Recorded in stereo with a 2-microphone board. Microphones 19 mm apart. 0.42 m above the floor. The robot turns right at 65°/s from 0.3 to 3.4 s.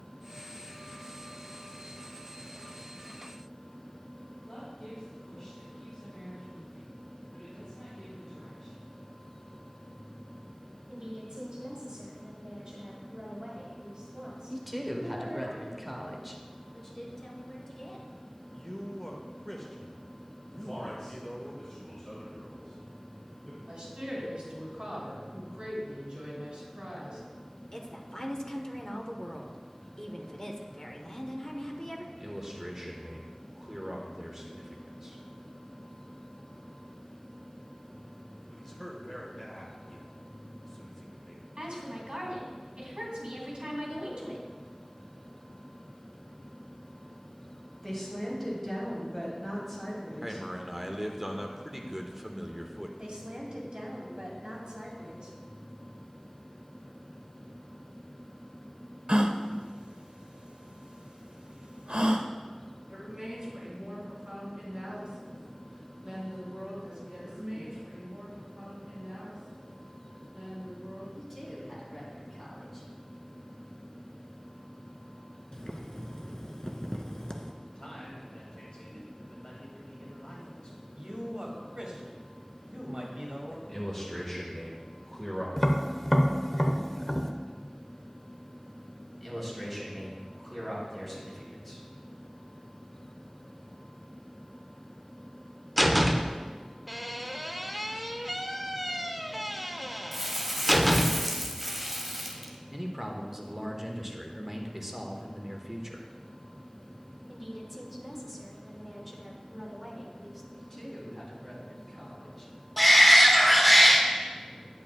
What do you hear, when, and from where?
4.5 s a woman speaking: 30° left (ahead or behind), 2.5 m
10.9 s a woman speaking: 50° right (ahead or behind), 1.5 m
14.5 s a woman speaking: 10° right (ahead or behind), 1.0 m
16.7 s a woman speaking: 30° left (ahead or behind), 1.8 m
18.5 s a man speaking: 15° left (ahead or behind), 1.0 m
20.5 s a man speaking: 25° left (ahead or behind), 2.0 m
23.7 s a woman speaking: 50° right (ahead or behind), 3 m
27.7 s a woman speaking: 35° left (ahead or behind), 0.9 m
32.1 s a man speaking: 25° right (ahead or behind), 0.8 m
38.5 s a man speaking: 20° left (ahead or behind), 1.7 m
41.6 s a woman speaking: 55° right (ahead or behind), 3 m
47.8 s a woman speaking: 15° left (ahead or behind), 3 m
50.2 s a man speaking: 20° right (ahead or behind), 0.7 m
53.0 s a woman speaking: 45° right (ahead or behind), 2 m
59.1 s a gasp: 65° right (ahead or behind), 0.5 m
62.9 s a woman speaking: 35° right (ahead or behind), 3 m
67.2 s a woman speaking: 40° right (ahead or behind), 3.5 m
71.2 s a woman speaking: 15° left (ahead or behind), 4 m
75.5 s boiling: 35° left (ahead or behind), 0.8 m
77.6 s a man speaking: 60° left (ahead or behind), 2.5 m
81.0 s a man speaking: 50° right (ahead or behind), 1.8 m
83.7 s a man speaking: 20° left (ahead or behind), 1.2 m
85.6 s tapping: 20° left (ahead or behind), 0.7 m
89.2 s a man speaking: 10° left (ahead or behind), 2.5 m
95.8 s a door slam: 5° right (ahead or behind), 0.5 m
100.1 s crumpling: 10° right (ahead or behind), 1.0 m
102.7 s a man speaking: 20° right (ahead or behind), 0.9 m
107.3 s a woman speaking: centre (ahead or behind), 1.5 m
110.5 s a woman speaking: 25° left (ahead or behind), 3 m
112.8 s a shout: centre (ahead or behind), 0.8 m